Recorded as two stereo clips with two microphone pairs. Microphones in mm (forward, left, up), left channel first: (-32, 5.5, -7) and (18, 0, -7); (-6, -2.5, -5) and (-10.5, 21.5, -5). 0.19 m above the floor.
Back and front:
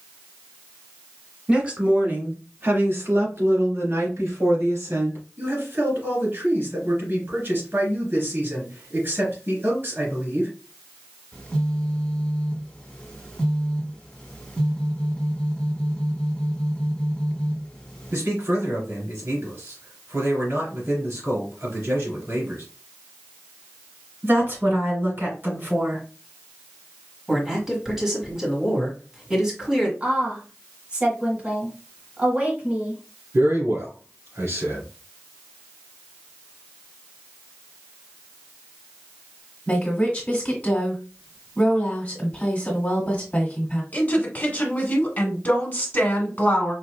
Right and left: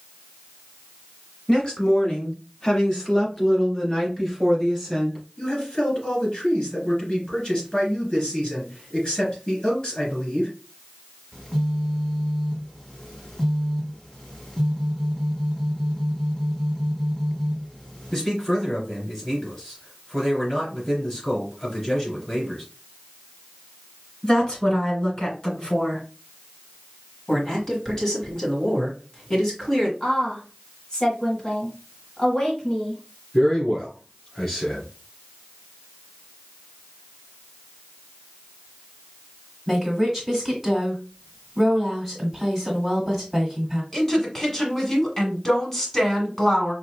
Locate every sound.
1.5 s a woman speaking: 65° right, 1.2 m; by 5.2 s 10° right, 2.5 m
5.4 s a man speaking: 40° right, 2 m
11.3 s a phone buzzing: 130° right, 1.1 m
18.1 s a man speaking: 15° right, 2.5 m
24.2 s a woman speaking: 35° right, 2.5 m
27.3 s a man speaking: 80° right, 1.5 m
30.0 s a woman speaking: 55° right, 1.9 m
33.3 s a man speaking: 10° right, 2.5 m
39.7 s a woman speaking: 175° left, 1.7 m
43.9 s a woman speaking: 145° right, 1.3 m